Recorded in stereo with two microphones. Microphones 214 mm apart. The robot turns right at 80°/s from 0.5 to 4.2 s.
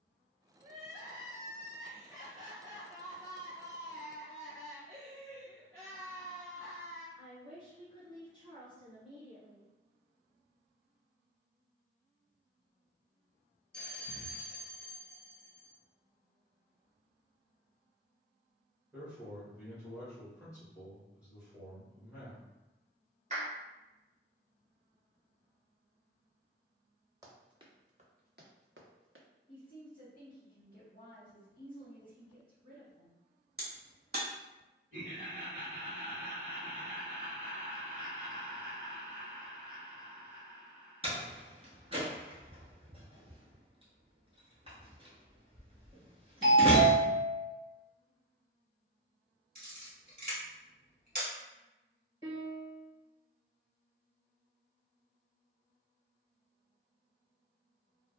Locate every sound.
0.6 s crying: 85° left, 1.8 m; by 7.1 s 10° left, 1.8 m
7.2 s a woman speaking: 25° left (ahead or behind), 1.4 m
13.7 s a bell: 5° left (ahead or behind), 0.6 m
18.9 s a man speaking: 5° right (ahead or behind), 1.5 m
23.3 s a clap: 35° right (ahead or behind), 1.4 m
27.2 s running footsteps: 15° right (ahead or behind), 1.2 m; by 29.2 s 85° right, 0.9 m
29.5 s a woman speaking: 40° right (ahead or behind), 1.8 m
33.6 s a crack: 50° right (ahead or behind), 0.7 m
34.9 s laughter: 35° right (ahead or behind), 2.0 m
41.0 s a door slam: 25° right (ahead or behind), 1.0 m
46.4 s a doorbell: centre (ahead or behind), 1.6 m
49.5 s a camera shutter: 45° right (ahead or behind), 1.9 m
52.2 s a piano: 30° left (ahead or behind), 1.5 m